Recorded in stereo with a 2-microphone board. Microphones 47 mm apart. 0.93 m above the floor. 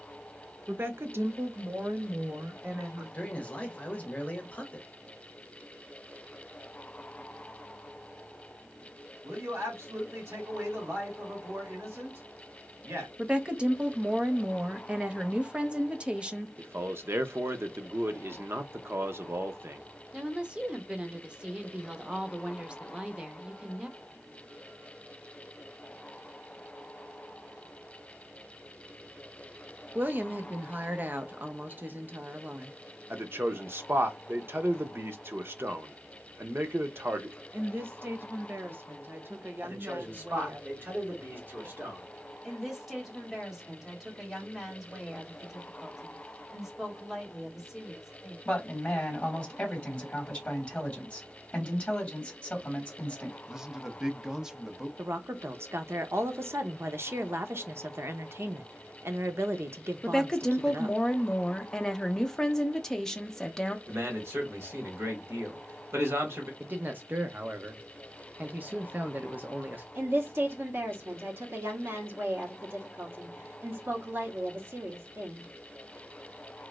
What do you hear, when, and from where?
0.7 s a woman speaking: 45° right (ahead or behind), 0.7 m; by 3.0 s 75° right (ahead or behind), 2 m
3.1 s a man speaking: 35° left (ahead or behind), 1.0 m
9.2 s a man speaking: 65° right (ahead or behind), 2 m
13.2 s a woman speaking: 20° right (ahead or behind), 0.7 m
16.6 s a man speaking: 55° right (ahead or behind), 0.6 m
20.1 s a woman speaking: 20° right (ahead or behind), 0.7 m
29.9 s a woman speaking: 40° right (ahead or behind), 0.6 m
33.1 s a man speaking: 50° right (ahead or behind), 0.6 m
37.5 s a woman speaking: 45° right (ahead or behind), 0.9 m
39.6 s a man speaking: 40° right (ahead or behind), 2 m
42.4 s a woman speaking: 5° right (ahead or behind), 2.0 m
48.5 s a man speaking: 20° left (ahead or behind), 2.0 m
53.5 s a man speaking: 10° right (ahead or behind), 0.6 m
55.0 s a woman speaking: 60° right (ahead or behind), 0.7 m
60.0 s a woman speaking: 15° left (ahead or behind), 0.7 m
63.9 s a man speaking: 60° right (ahead or behind), 1.6 m
66.6 s a man speaking: 35° right (ahead or behind), 0.6 m
70.0 s a woman speaking: 55° right (ahead or behind), 1.8 m